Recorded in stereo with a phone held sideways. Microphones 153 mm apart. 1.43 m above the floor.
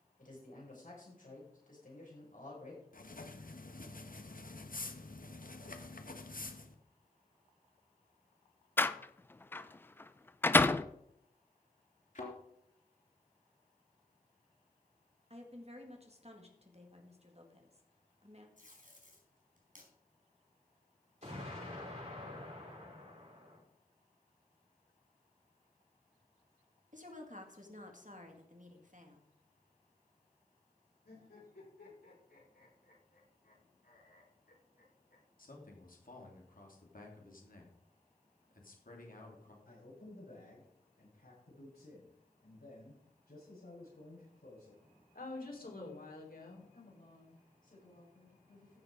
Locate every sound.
0.2 s a man speaking: 60° left (ahead or behind), 6 m
2.9 s writing: 65° left (ahead or behind), 1.2 m
8.8 s a door slam: 15° left (ahead or behind), 0.5 m
12.2 s a thud: 55° left (ahead or behind), 3.5 m
15.3 s a woman speaking: 45° right (ahead or behind), 2 m
18.6 s tape being pulled: 60° right (ahead or behind), 4 m
21.2 s an explosion: 50° right (ahead or behind), 5.5 m
26.9 s a woman speaking: 55° right (ahead or behind), 2 m
31.1 s laughter: 85° left, 5 m
35.4 s a man speaking: 65° left (ahead or behind), 3 m
39.6 s a man speaking: 85° left, 8.5 m
45.1 s a woman speaking: 70° left (ahead or behind), 3.5 m
46.7 s a woman speaking: 65° left (ahead or behind), 7.5 m